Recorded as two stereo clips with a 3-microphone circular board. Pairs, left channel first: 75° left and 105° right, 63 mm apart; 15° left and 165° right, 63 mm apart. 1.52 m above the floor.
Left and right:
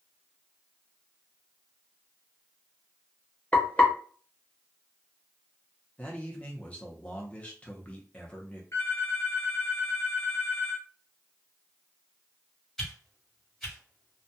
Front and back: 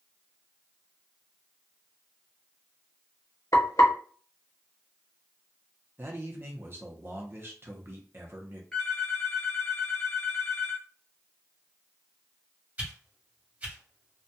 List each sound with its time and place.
3.5 s frying: 5° left, 0.9 m
6.0 s a man speaking: 145° left, 0.8 m
8.7 s a phone ringing: 95° left, 1.0 m
12.8 s a whoosh: 155° left, 1.5 m